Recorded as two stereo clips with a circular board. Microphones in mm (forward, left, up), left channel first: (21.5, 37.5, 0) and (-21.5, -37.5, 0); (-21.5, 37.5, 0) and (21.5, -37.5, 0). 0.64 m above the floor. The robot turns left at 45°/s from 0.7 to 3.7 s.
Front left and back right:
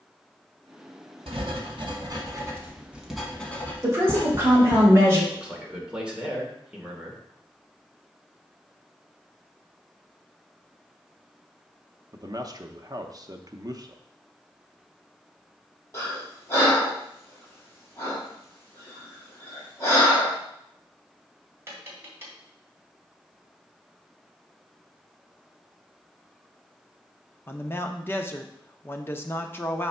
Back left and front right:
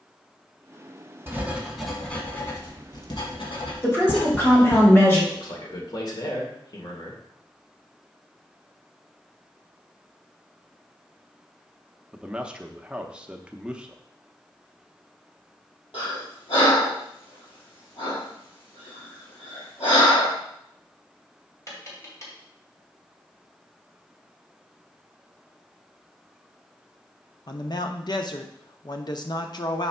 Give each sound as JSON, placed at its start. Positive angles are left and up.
{"t": 1.3, "sound": "writing", "azimuth_deg": -125, "distance_m": 1.6}
{"t": 3.8, "sound": "a woman speaking", "azimuth_deg": 180, "distance_m": 2.5}
{"t": 5.3, "sound": "a man speaking", "azimuth_deg": 160, "distance_m": 1.8}
{"t": 12.1, "sound": "a man speaking", "azimuth_deg": -135, "distance_m": 0.7}
{"t": 15.9, "sound": "breathing", "azimuth_deg": 120, "distance_m": 2.5}
{"t": 21.7, "sound": "tapping", "azimuth_deg": 175, "distance_m": 2.0}
{"t": 27.5, "sound": "a man speaking", "azimuth_deg": 115, "distance_m": 0.7}